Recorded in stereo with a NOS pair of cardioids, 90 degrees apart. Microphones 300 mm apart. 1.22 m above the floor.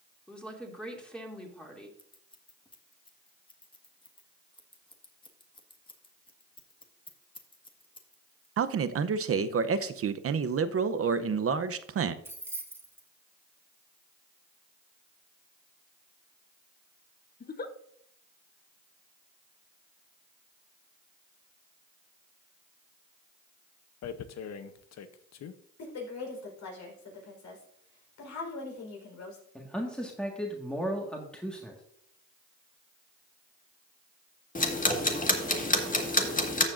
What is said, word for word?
It was like a great family party. How can it undertake or execute any liberal or enlarged plan? Puppeteering, take two. With the greatest of pleasure, said the princess. But have you anything you can roast? An unsuspected moral obtuseness.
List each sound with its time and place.
0.3 s a woman speaking: 5° left, 2.5 m
2.0 s scissors: 15° left, 1.6 m
8.6 s a man speaking: 50° right, 0.7 m
12.2 s keys jangling: 5° right, 1.8 m
17.4 s a giggle: 30° left, 0.9 m
24.0 s tearing paper: 60° left, 0.8 m
25.8 s a woman speaking: 65° left, 4.5 m
29.6 s a man speaking: 5° left, 1.6 m
34.5 s ticking: 25° left, 1.8 m